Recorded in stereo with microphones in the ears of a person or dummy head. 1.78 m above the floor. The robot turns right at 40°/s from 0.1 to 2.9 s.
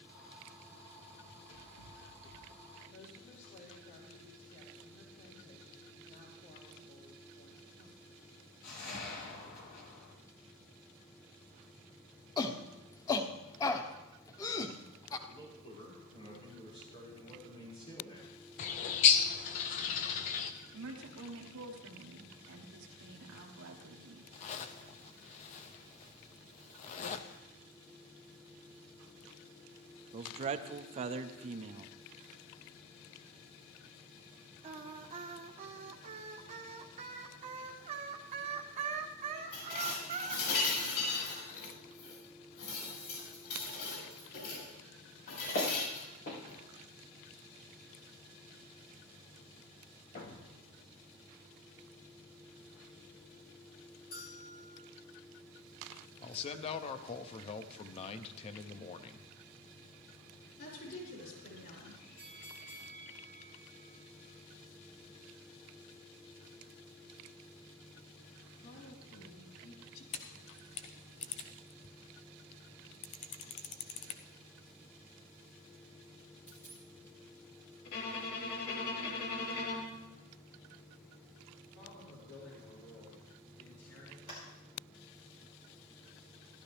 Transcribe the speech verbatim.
Those who persuaded them to get from the temptation do not quarrel fully before he comes. Look for her and open to her skirt and let the main seal there. The merchant only told for me and his queen I'll gladly keep. Those dreadful feathered female. I'll send out our call for help from nine to ten in the morning. That's ridiculous, Pretty Ellen.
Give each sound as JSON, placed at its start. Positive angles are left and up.
{"t": 1.2, "sound": "running footsteps", "side_deg": 65, "distance_m": 5.0}
{"t": 2.9, "sound": "a woman speaking", "side_deg": 65, "distance_m": 3.0}
{"t": 8.6, "sound": "a whoosh", "side_deg": 45, "distance_m": 2.5}
{"t": 12.4, "sound": "a shout", "side_deg": 20, "distance_m": 1.0}
{"t": 15.3, "sound": "a man speaking", "side_deg": 35, "distance_m": 5.5}
{"t": 18.6, "sound": "a bird", "side_deg": 40, "distance_m": 0.7}
{"t": 20.7, "sound": "a woman speaking", "side_deg": -75, "distance_m": 1.4}
{"t": 24.3, "sound": "a zipper", "side_deg": 35, "distance_m": 0.8}
{"t": 30.1, "sound": "a man speaking", "side_deg": -35, "distance_m": 0.7}
{"t": 34.6, "sound": "singing", "side_deg": -35, "distance_m": 1.1}
{"t": 39.5, "sound": "dishes clattering", "side_deg": 55, "distance_m": 7.0}
{"t": 45.5, "sound": "footsteps", "side_deg": 55, "distance_m": 6.5}
{"t": 50.1, "sound": "a thud", "side_deg": 35, "distance_m": 1.3}
{"t": 54.1, "sound": "a bell", "side_deg": 45, "distance_m": 6.0}
{"t": 56.2, "sound": "a man speaking", "side_deg": 30, "distance_m": 0.8}
{"t": 60.6, "sound": "a woman speaking", "side_deg": 50, "distance_m": 6.0}
{"t": 62.2, "sound": "a bell", "side_deg": 30, "distance_m": 1.7}
{"t": 68.6, "sound": "a woman speaking", "side_deg": 45, "distance_m": 3.5}
{"t": 70.1, "sound": "a camera shutter", "side_deg": 30, "distance_m": 0.8}
{"t": 76.5, "sound": "a dropped coin", "side_deg": 15, "distance_m": 3.0}
{"t": 77.8, "sound": "a violin", "side_deg": 55, "distance_m": 3.0}
{"t": 81.8, "sound": "a man speaking", "side_deg": 85, "distance_m": 4.5}
{"t": 84.3, "sound": "a clap", "side_deg": 40, "distance_m": 5.5}